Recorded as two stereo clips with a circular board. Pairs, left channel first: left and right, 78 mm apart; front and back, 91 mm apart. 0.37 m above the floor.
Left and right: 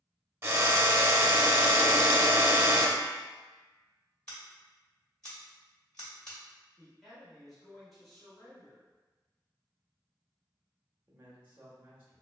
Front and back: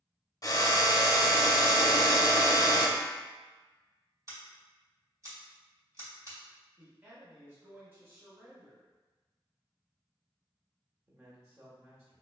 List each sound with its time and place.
0.4 s a drill: 40° right, 0.7 m
4.3 s scissors: 165° left, 1.9 m
6.8 s a man speaking: straight behind, 1.2 m
11.1 s a man speaking: 140° right, 1.0 m